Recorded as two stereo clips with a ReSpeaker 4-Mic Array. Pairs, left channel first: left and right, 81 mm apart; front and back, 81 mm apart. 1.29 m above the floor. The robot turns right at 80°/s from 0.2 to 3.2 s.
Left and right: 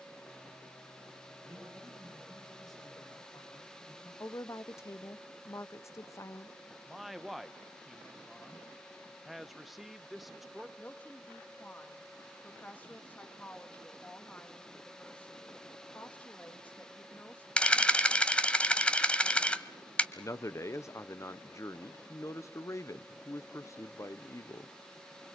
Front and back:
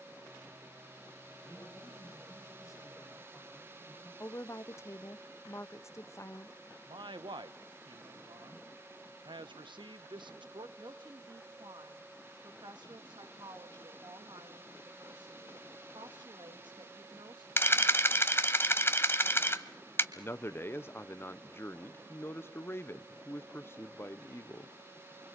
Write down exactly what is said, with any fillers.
Over by the table, Margaret stood silent. My wife, he went on, has received this extraordinary... Milton B. Klein, professor of psychology at Long Island University, postulates that hypnosis... Another day, as Avenant journeyed, he noticed a raven who was pursued by an eagle.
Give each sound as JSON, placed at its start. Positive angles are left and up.
{"t": 1.4, "sound": "a man speaking", "azimuth_deg": -50, "distance_m": 8.0}
{"t": 4.2, "sound": "a woman speaking", "azimuth_deg": 45, "distance_m": 0.6}
{"t": 6.9, "sound": "a man speaking", "azimuth_deg": 180, "distance_m": 1.0}
{"t": 10.8, "sound": "a woman speaking", "azimuth_deg": 160, "distance_m": 1.7}
{"t": 17.6, "sound": "a camera shutter", "azimuth_deg": 25, "distance_m": 1.3}
{"t": 20.1, "sound": "a man speaking", "azimuth_deg": 55, "distance_m": 0.7}